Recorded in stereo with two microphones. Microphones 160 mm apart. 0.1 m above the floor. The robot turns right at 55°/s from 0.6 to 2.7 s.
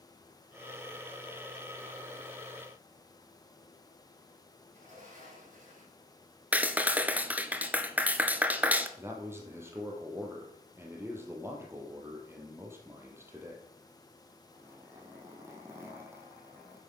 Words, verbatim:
That was the historical order, and it is the logical order in most minds today.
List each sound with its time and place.
4.7 s a sliding door: 50° right (ahead or behind), 4.5 m
6.5 s a clap: 10° right (ahead or behind), 0.9 m
9.0 s a man speaking: 15° right (ahead or behind), 3 m
14.5 s a zipper: 15° right (ahead or behind), 3 m